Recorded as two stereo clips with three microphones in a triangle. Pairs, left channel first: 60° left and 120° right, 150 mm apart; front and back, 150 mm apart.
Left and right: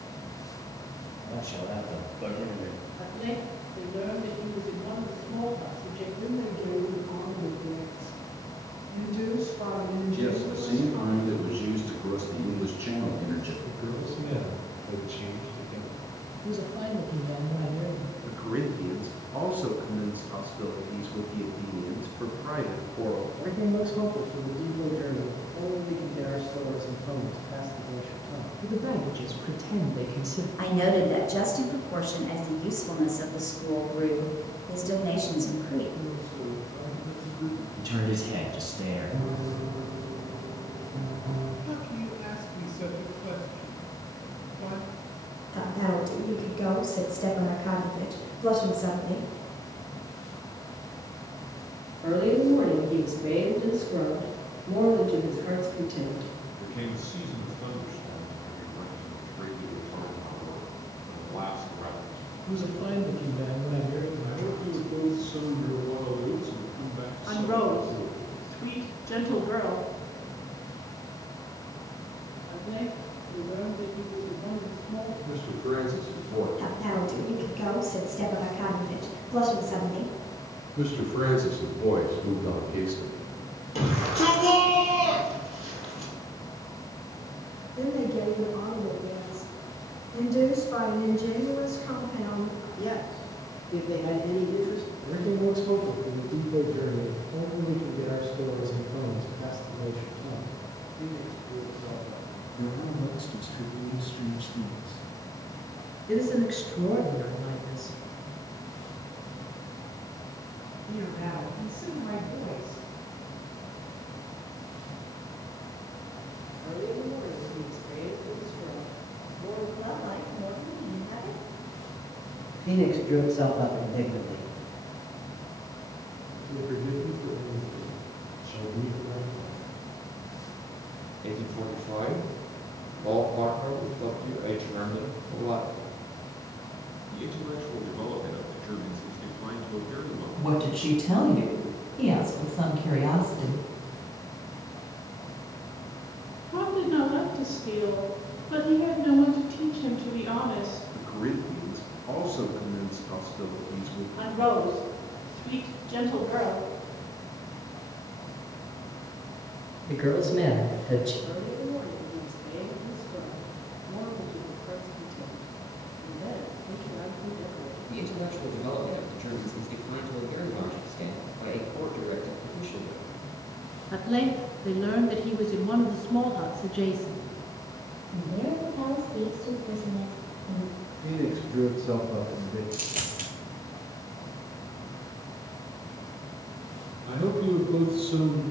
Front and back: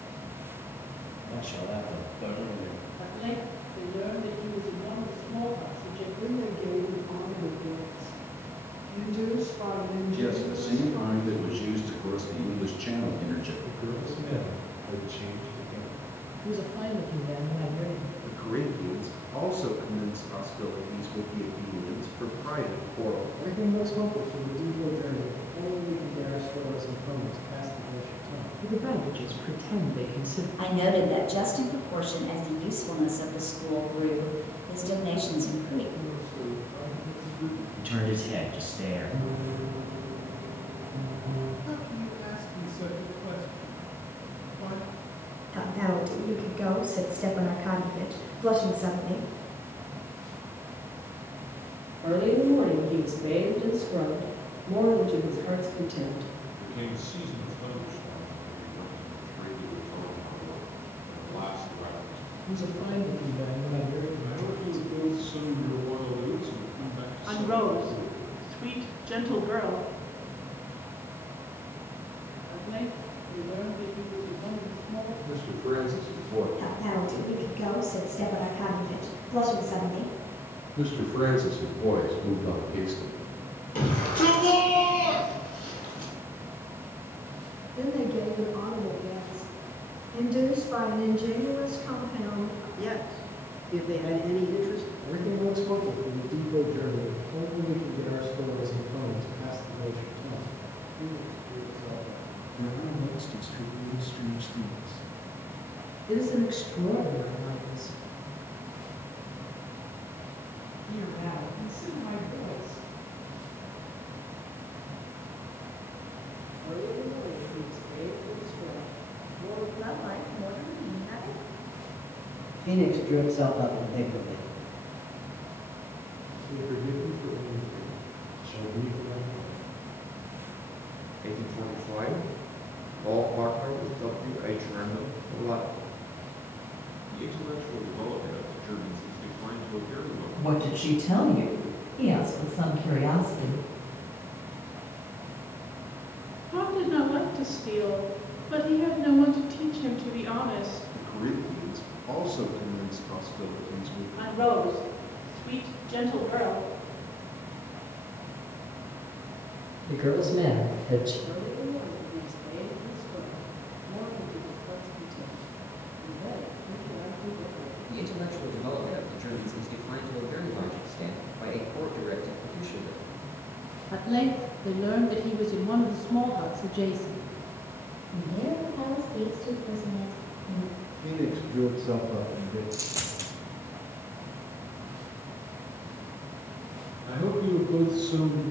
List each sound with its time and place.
1.2 s a man speaking: 5° right, 2.5 m; by 2.9 s 65° right, 1.7 m
3.0 s a woman speaking: 25° right, 3 m
6.2 s a woman speaking: 155° right, 2 m
10.2 s a man speaking: 90° right, 1.6 m
13.6 s a man speaking: 115° right, 2.5 m
16.4 s a man speaking: 110° right, 1.2 m
18.3 s a man speaking: 55° right, 1.1 m
23.4 s a man speaking: 165° left, 1.5 m
28.6 s a woman speaking: 115° right, 1.2 m
30.6 s a woman speaking: 5° left, 1.6 m
36.0 s a man speaking: 65° right, 1.4 m
37.8 s a man speaking: 110° right, 1.5 m
39.1 s a piano: 165° right, 1.4 m
41.6 s a man speaking: 45° left, 2.0 m
45.5 s a woman speaking: 100° left, 1.4 m
52.0 s a woman speaking: 170° right, 2.5 m
56.6 s a man speaking: 5° right, 2.5 m
62.5 s a man speaking: 10° right, 1.5 m
64.2 s a man speaking: 160° right, 1.9 m
67.3 s a woman speaking: 105° left, 1.2 m
72.5 s a woman speaking: 5° left, 1.9 m
75.2 s a man speaking: 125° right, 1.6 m
76.6 s a woman speaking: 30° right, 3 m
80.8 s a man speaking: 20° left, 3 m
83.8 s a shout: 20° left, 2.5 m
87.8 s a woman speaking: 105° left, 1.6 m
92.8 s a man speaking: 85° left, 1.2 m
95.0 s a man speaking: 150° right, 1.8 m
100.8 s a man speaking: 145° left, 1.7 m
102.5 s a man speaking: 30° left, 1.3 m
106.1 s a woman speaking: 30° right, 1.8 m
110.9 s a woman speaking: 10° right, 2 m
116.6 s a woman speaking: 155° left, 1.7 m
119.8 s a woman speaking: 70° left, 1.6 m
122.5 s a man speaking: straight ahead, 1.9 m
126.4 s a man speaking: 170° right, 1.9 m
131.2 s a man speaking: 115° right, 1.3 m
137.1 s a man speaking: 55° right, 1.3 m
140.4 s a woman speaking: 25° right, 3 m
146.5 s a woman speaking: 85° left, 1.3 m
150.9 s a man speaking: straight ahead, 1.3 m
154.2 s a woman speaking: 5° left, 3 m
159.9 s a man speaking: 145° left, 1.7 m
161.2 s a woman speaking: 160° left, 1.3 m
167.9 s a man speaking: 55° left, 1.7 m
173.9 s a woman speaking: 20° right, 1.1 m
178.1 s a woman speaking: 55° right, 2 m
180.9 s a man speaking: 160° right, 1.3 m
182.7 s a dropped coin: 115° right, 0.9 m
187.1 s a man speaking: 135° right, 1.7 m